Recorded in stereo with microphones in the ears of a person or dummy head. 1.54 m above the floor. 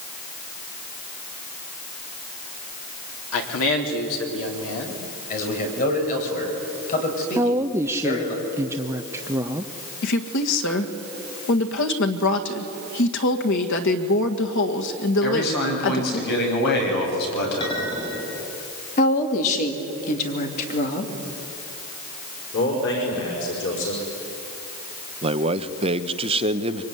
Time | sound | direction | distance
3.3 | a man speaking | 85° left | 3.5 m
5.3 | a man speaking | 45° left (ahead or behind) | 6 m
7.3 | a woman speaking | 15° right (ahead or behind) | 0.8 m
10.0 | a woman speaking | 65° left (ahead or behind) | 1.9 m
15.2 | a man speaking | 65° left (ahead or behind) | 8 m
17.6 | a clink | 25° left (ahead or behind) | 6.5 m
19.0 | a woman speaking | 45° left (ahead or behind) | 3 m
22.5 | a man speaking | 65° left (ahead or behind) | 5.5 m
25.2 | a man speaking | 30° right (ahead or behind) | 1.1 m